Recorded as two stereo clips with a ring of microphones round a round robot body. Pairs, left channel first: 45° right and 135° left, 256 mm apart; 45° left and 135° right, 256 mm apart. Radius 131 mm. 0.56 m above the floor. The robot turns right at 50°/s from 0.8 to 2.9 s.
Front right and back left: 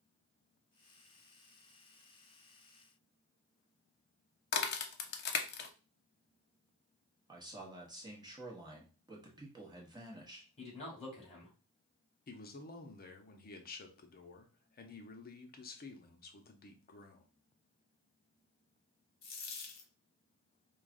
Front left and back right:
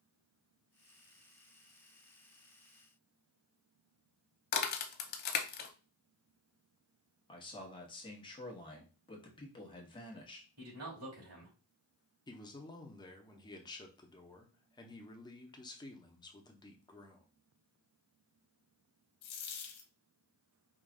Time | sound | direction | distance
4.5 | a crack | straight ahead | 0.5 m
7.3 | a man speaking | 85° left | 1.1 m
10.6 | a man speaking | 110° right | 3 m
12.3 | a man speaking | 20° right | 0.8 m
19.2 | a dropped coin | 10° left | 1.0 m